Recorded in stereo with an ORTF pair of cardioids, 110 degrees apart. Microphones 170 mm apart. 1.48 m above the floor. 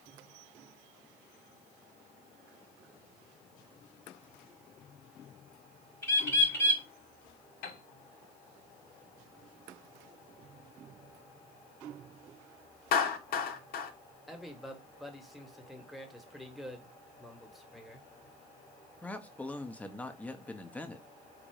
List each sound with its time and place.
6.0 s a bird: 15° left, 1.3 m
7.6 s a piano: 70° left, 1.3 m
12.9 s a clap: 65° left, 1.0 m
14.3 s a man speaking: straight ahead, 1.2 m
19.0 s a man speaking: 10° left, 0.8 m